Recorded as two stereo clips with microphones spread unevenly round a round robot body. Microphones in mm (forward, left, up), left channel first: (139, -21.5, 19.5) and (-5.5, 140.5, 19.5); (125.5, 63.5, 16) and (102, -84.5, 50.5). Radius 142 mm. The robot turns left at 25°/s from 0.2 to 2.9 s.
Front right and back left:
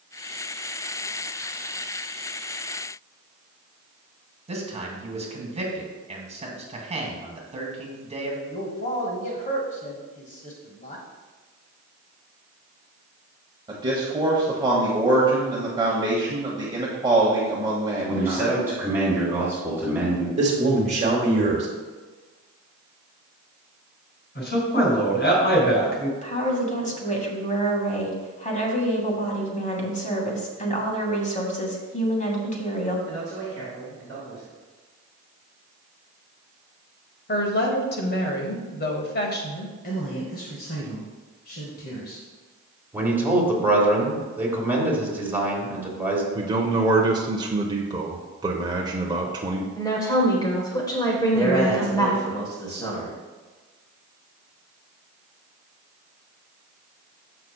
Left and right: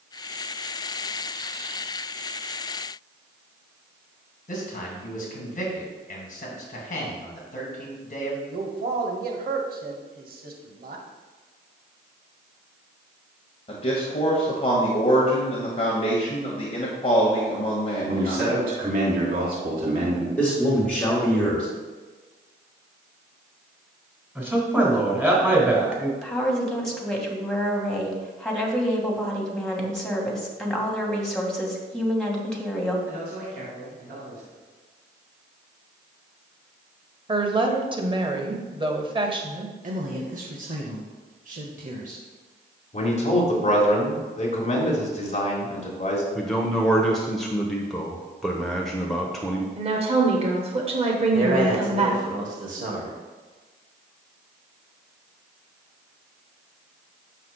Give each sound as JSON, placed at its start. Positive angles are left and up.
{"t": 4.5, "sound": "a man speaking", "azimuth_deg": 75, "distance_m": 2.5}
{"t": 8.5, "sound": "a man speaking", "azimuth_deg": -100, "distance_m": 1.6}
{"t": 13.7, "sound": "a man speaking", "azimuth_deg": 70, "distance_m": 1.6}
{"t": 18.1, "sound": "a man speaking", "azimuth_deg": -145, "distance_m": 2.5}
{"t": 20.4, "sound": "a man speaking", "azimuth_deg": 130, "distance_m": 1.6}
{"t": 24.4, "sound": "a man speaking", "azimuth_deg": -15, "distance_m": 4.0}
{"t": 26.2, "sound": "a woman speaking", "azimuth_deg": 5, "distance_m": 2.5}
{"t": 33.1, "sound": "a man speaking", "azimuth_deg": -120, "distance_m": 3.5}
{"t": 37.3, "sound": "a woman speaking", "azimuth_deg": -40, "distance_m": 1.6}
{"t": 39.8, "sound": "a man speaking", "azimuth_deg": -80, "distance_m": 1.4}
{"t": 42.9, "sound": "a man speaking", "azimuth_deg": 50, "distance_m": 3.5}
{"t": 46.4, "sound": "a man speaking", "azimuth_deg": 120, "distance_m": 0.8}
{"t": 49.8, "sound": "a woman speaking", "azimuth_deg": -100, "distance_m": 1.1}
{"t": 51.3, "sound": "a man speaking", "azimuth_deg": -115, "distance_m": 1.6}